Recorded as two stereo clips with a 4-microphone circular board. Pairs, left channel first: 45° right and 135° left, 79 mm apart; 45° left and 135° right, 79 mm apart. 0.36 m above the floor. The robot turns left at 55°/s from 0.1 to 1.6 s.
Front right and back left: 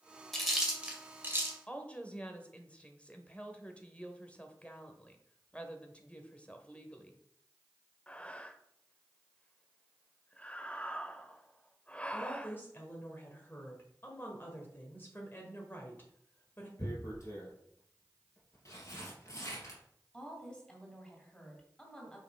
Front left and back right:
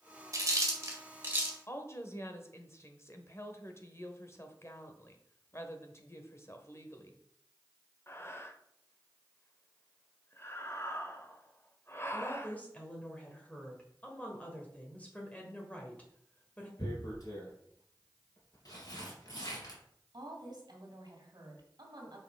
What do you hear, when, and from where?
0.3 s chewing: 130° right, 1.9 m; by 1.6 s 160° left, 1.9 m
1.7 s a woman speaking: 20° left, 1.0 m
8.1 s breathing: 20° left, 0.7 m
12.1 s a woman speaking: 10° right, 1.4 m
16.8 s tearing paper: 5° left, 3 m
20.1 s a woman speaking: 120° right, 2.5 m